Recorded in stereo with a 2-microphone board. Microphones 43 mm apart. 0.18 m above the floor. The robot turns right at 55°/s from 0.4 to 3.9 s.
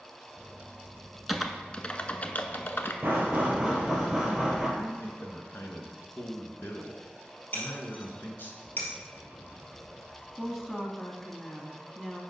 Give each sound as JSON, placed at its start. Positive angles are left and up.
{"t": 1.3, "sound": "typing on a keyboard", "side_deg": -5, "distance_m": 0.8}
{"t": 3.0, "sound": "knocking", "azimuth_deg": -50, "distance_m": 3.0}
{"t": 4.8, "sound": "a man speaking", "side_deg": 55, "distance_m": 1.8}
{"t": 7.5, "sound": "breaking glass", "side_deg": 50, "distance_m": 2.0}
{"t": 10.4, "sound": "a woman speaking", "side_deg": 5, "distance_m": 1.0}